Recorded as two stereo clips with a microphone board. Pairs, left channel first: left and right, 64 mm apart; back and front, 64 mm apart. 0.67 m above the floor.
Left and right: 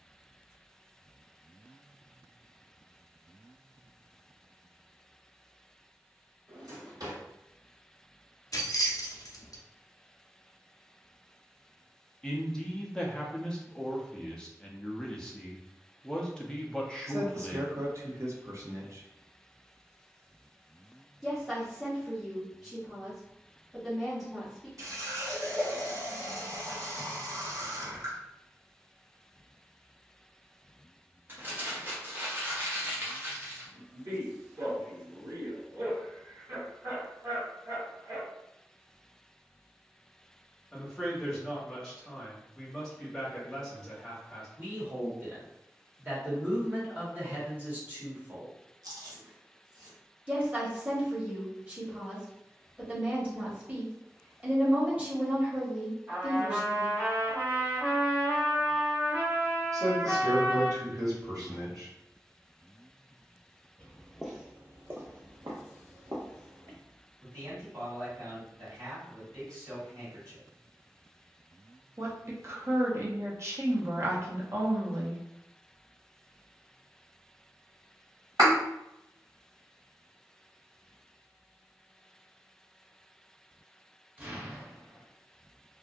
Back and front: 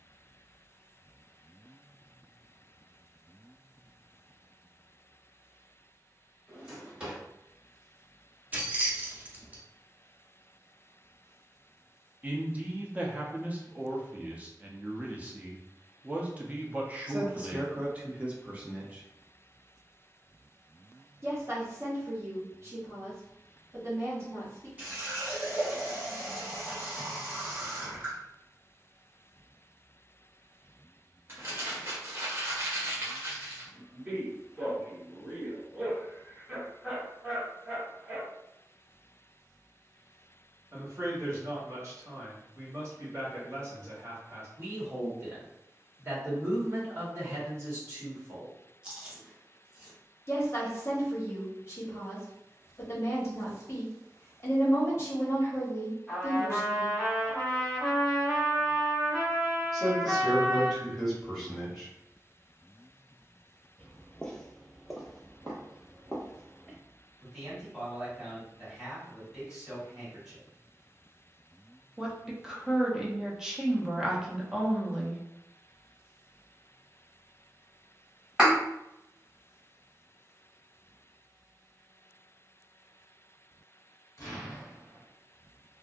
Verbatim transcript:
Indeed, the happiness of Orpheus and Eurydice was to be but Send the short-lived. scarecrow to his personage. Yes, I sent for you, she paused, but the man did not speak. Be fucking real. I'm afraid there's not much time. We must be back at lessons at half past. We hold then that the movement of the heavens is twofold. Yes, I sent for you, she paused, but the man did not speak, and in a moment she went on hurriedly, feverishly. Send the scarecrow to his personage. With the empty bottle, I found the half of a big silk handkerchief. What occurred in your chamber I can only.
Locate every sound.
6.5 s a drawer: 75° right, 1.4 m
8.5 s keys jangling: 65° left, 0.5 m
12.2 s a man speaking: 25° left, 0.5 m
17.1 s a man speaking: 65° right, 0.7 m
21.2 s a woman speaking: 5° left, 1.0 m
24.8 s a running tap: 65° right, 1.0 m
31.3 s crumpling: 45° right, 1.1 m
33.7 s a man speaking: 70° right, 1.8 m
40.7 s a man speaking: 10° left, 1.3 m
44.6 s a man speaking: 40° right, 1.4 m
48.8 s chewing: 75° right, 0.8 m
50.3 s a woman speaking: 150° right, 1.1 m
56.1 s a trumpet: 100° right, 0.9 m
59.7 s a man speaking: 90° right, 1.6 m
63.8 s footsteps: 135° left, 0.7 m; by 66.8 s 75° right, 1.8 m
67.2 s a man speaking: 75° right, 1.8 m
72.0 s a woman speaking: 80° right, 0.7 m
78.4 s a thud: 75° right, 1.8 m
84.2 s an explosion: 150° right, 1.3 m